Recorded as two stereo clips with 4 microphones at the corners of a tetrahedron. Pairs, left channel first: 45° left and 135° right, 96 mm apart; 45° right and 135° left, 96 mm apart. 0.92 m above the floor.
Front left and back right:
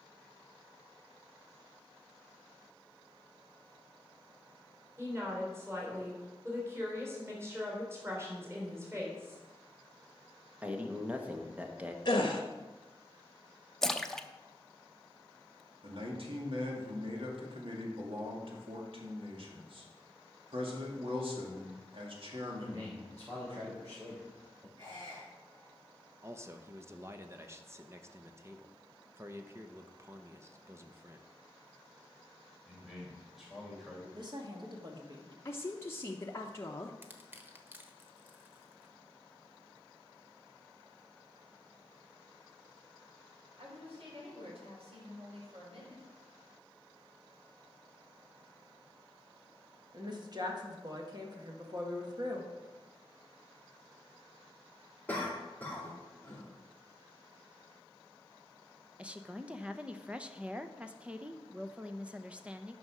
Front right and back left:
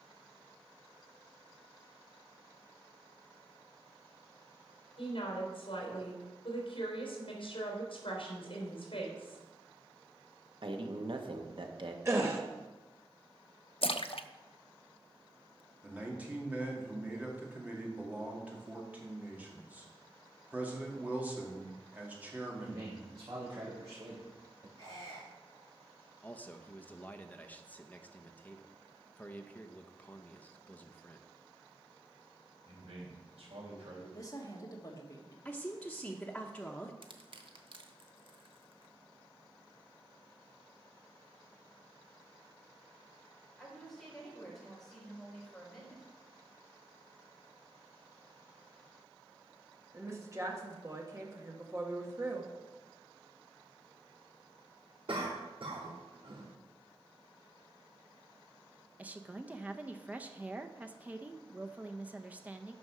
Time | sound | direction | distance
5.0 | a woman speaking | 70° right | 3 m
10.6 | a man speaking | 150° left | 1.2 m
12.1 | a gasp | 80° left | 1.3 m
13.8 | a splash | 40° right | 0.5 m
15.8 | a man speaking | 150° right | 2 m
22.6 | a man speaking | 170° left | 3 m
24.8 | a squeak | 95° right | 5.5 m
26.2 | a man speaking | 105° right | 0.8 m
32.6 | a man speaking | 140° left | 3.5 m
34.1 | a woman speaking | 95° right | 1.7 m
35.5 | a woman speaking | 20° left | 0.8 m
37.0 | crushing | 160° left | 1.0 m
43.6 | a woman speaking | 130° right | 4 m
49.9 | a woman speaking | 170° right | 1.6 m
55.1 | a cough | 115° left | 2.5 m
59.0 | a woman speaking | 170° left | 0.6 m